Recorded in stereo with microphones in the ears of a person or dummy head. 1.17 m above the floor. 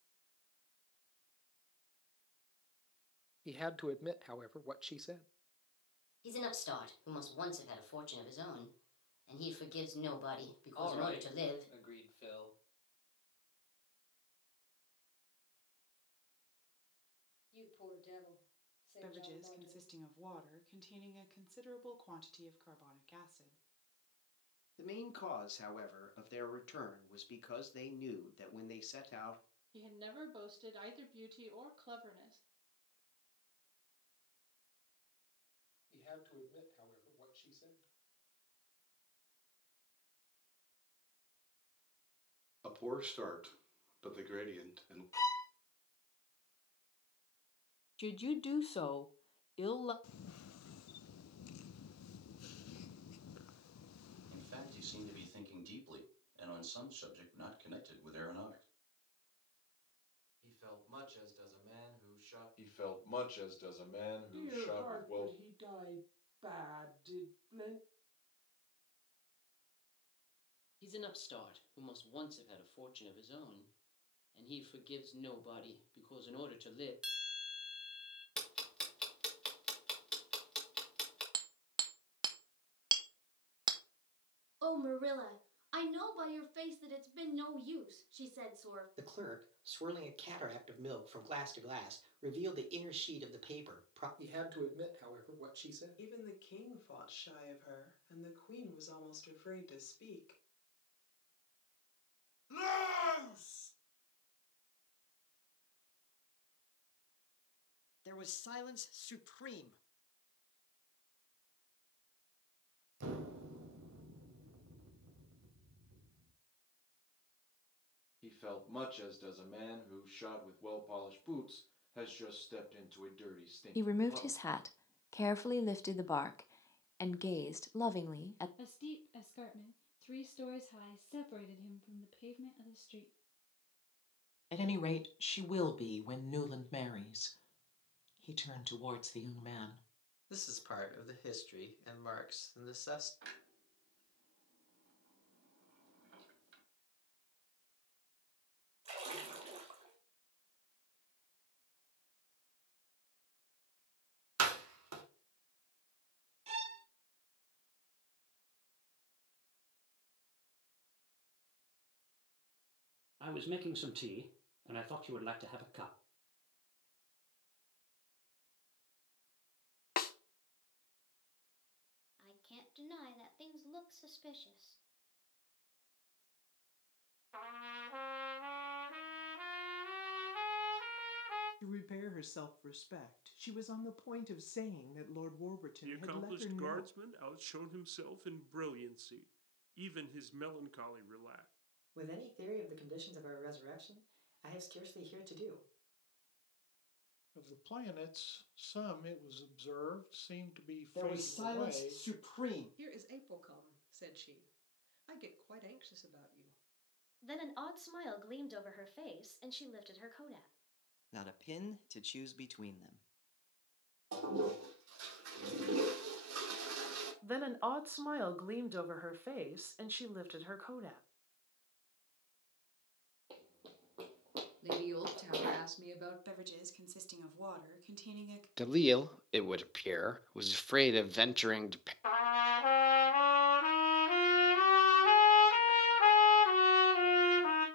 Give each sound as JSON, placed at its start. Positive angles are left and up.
{"t": 3.5, "sound": "a man speaking", "side_deg": -5, "distance_m": 0.5}
{"t": 6.2, "sound": "a woman speaking", "side_deg": 70, "distance_m": 3.0}
{"t": 10.8, "sound": "a man speaking", "side_deg": 40, "distance_m": 4.5}
{"t": 17.5, "sound": "a woman speaking", "side_deg": 45, "distance_m": 5.0}
{"t": 19.0, "sound": "a woman speaking", "side_deg": 5, "distance_m": 2.5}
{"t": 24.8, "sound": "a man speaking", "side_deg": 65, "distance_m": 2.0}
{"t": 29.7, "sound": "a woman speaking", "side_deg": -20, "distance_m": 2.5}
{"t": 35.9, "sound": "a man speaking", "side_deg": 45, "distance_m": 5.0}
{"t": 42.6, "sound": "a man speaking", "side_deg": 0, "distance_m": 2.5}
{"t": 45.1, "sound": "a violin", "side_deg": 15, "distance_m": 0.7}
{"t": 48.0, "sound": "a woman speaking", "side_deg": 25, "distance_m": 1.0}
{"t": 50.0, "sound": "a camera shutter", "side_deg": 85, "distance_m": 0.5}
{"t": 54.3, "sound": "a man speaking", "side_deg": -65, "distance_m": 4.5}
{"t": 60.4, "sound": "a man speaking", "side_deg": -70, "distance_m": 4.5}
{"t": 62.6, "sound": "a man speaking", "side_deg": 50, "distance_m": 4.5}
{"t": 64.3, "sound": "a woman speaking", "side_deg": -30, "distance_m": 2.5}
{"t": 70.8, "sound": "a woman speaking", "side_deg": 35, "distance_m": 2.0}
{"t": 77.0, "sound": "a bell", "side_deg": -10, "distance_m": 0.8}
{"t": 78.4, "sound": "ticking", "side_deg": 10, "distance_m": 2.5}
{"t": 81.3, "sound": "hammering", "side_deg": -25, "distance_m": 0.5}
{"t": 84.6, "sound": "a woman speaking", "side_deg": -55, "distance_m": 2.5}
{"t": 89.0, "sound": "a man speaking", "side_deg": -30, "distance_m": 3.0}
{"t": 94.2, "sound": "a man speaking", "side_deg": -60, "distance_m": 3.0}
{"t": 96.0, "sound": "a woman speaking", "side_deg": 70, "distance_m": 4.5}
{"t": 102.5, "sound": "a shout", "side_deg": 75, "distance_m": 4.0}
{"t": 108.0, "sound": "a man speaking", "side_deg": 55, "distance_m": 1.0}
{"t": 113.0, "sound": "an explosion", "side_deg": -70, "distance_m": 2.5}
{"t": 118.2, "sound": "a man speaking", "side_deg": 10, "distance_m": 2.5}
{"t": 123.8, "sound": "a woman speaking", "side_deg": 15, "distance_m": 0.7}
{"t": 128.6, "sound": "a woman speaking", "side_deg": 40, "distance_m": 1.2}
{"t": 134.5, "sound": "a woman speaking", "side_deg": 25, "distance_m": 1.1}
{"t": 140.3, "sound": "a man speaking", "side_deg": 75, "distance_m": 2.0}
{"t": 143.2, "sound": "a clunk", "side_deg": -55, "distance_m": 1.9}
{"t": 148.8, "sound": "a splash", "side_deg": -40, "distance_m": 2.5}
{"t": 154.4, "sound": "a door slam", "side_deg": -80, "distance_m": 2.0}
{"t": 156.5, "sound": "a violin", "side_deg": -30, "distance_m": 0.8}
{"t": 163.2, "sound": "a man speaking", "side_deg": -25, "distance_m": 1.1}
{"t": 170.0, "sound": "a snare drum", "side_deg": 40, "distance_m": 0.6}
{"t": 172.2, "sound": "a woman speaking", "side_deg": 5, "distance_m": 2.5}
{"t": 177.3, "sound": "a trumpet", "side_deg": -5, "distance_m": 1.3}
{"t": 181.6, "sound": "a woman speaking", "side_deg": 55, "distance_m": 0.7}
{"t": 185.8, "sound": "a man speaking", "side_deg": -65, "distance_m": 0.7}
{"t": 191.9, "sound": "a man speaking", "side_deg": -60, "distance_m": 3.0}
{"t": 197.3, "sound": "a man speaking", "side_deg": 65, "distance_m": 1.4}
{"t": 200.9, "sound": "a man speaking", "side_deg": 30, "distance_m": 1.5}
{"t": 202.8, "sound": "a woman speaking", "side_deg": -50, "distance_m": 2.0}
{"t": 207.2, "sound": "a woman speaking", "side_deg": 5, "distance_m": 2.0}
{"t": 211.1, "sound": "a man speaking", "side_deg": 35, "distance_m": 0.8}
{"t": 214.1, "sound": "a toilet flushing", "side_deg": -75, "distance_m": 2.0}
{"t": 217.2, "sound": "a woman speaking", "side_deg": -15, "distance_m": 1.1}
{"t": 223.3, "sound": "running footsteps", "side_deg": -20, "distance_m": 1.8}
{"t": 224.6, "sound": "a woman speaking", "side_deg": -45, "distance_m": 1.4}
{"t": 226.2, "sound": "a woman speaking", "side_deg": -80, "distance_m": 2.0}
{"t": 228.6, "sound": "a man speaking", "side_deg": 0, "distance_m": 0.6}
{"t": 232.0, "sound": "a trumpet", "side_deg": 40, "distance_m": 1.8}